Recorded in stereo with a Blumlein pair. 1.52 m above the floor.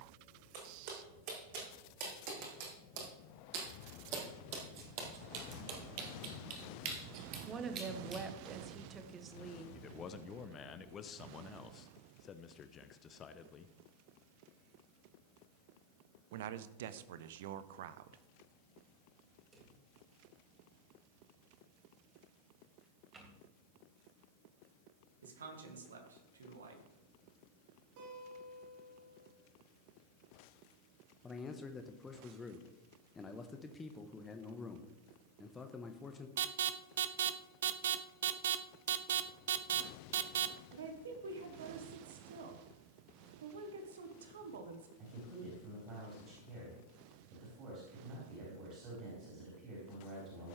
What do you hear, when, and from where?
0.5 s footsteps: 50° right, 7 m; by 8.3 s 15° right, 1.5 m
7.5 s a woman speaking: 20° right, 1.3 m
9.8 s a man speaking: 25° left, 0.8 m
16.3 s a man speaking: 55° right, 0.7 m
19.5 s a drawer: 20° right, 3.5 m
25.2 s a man speaking: 70° right, 2.5 m
28.0 s a guitar: 50° right, 6 m
31.2 s a man speaking: 15° left, 1.2 m
36.4 s an alarm: 60° right, 0.7 m
40.7 s a woman speaking: 65° right, 1.2 m
45.0 s a man speaking: 30° right, 4.5 m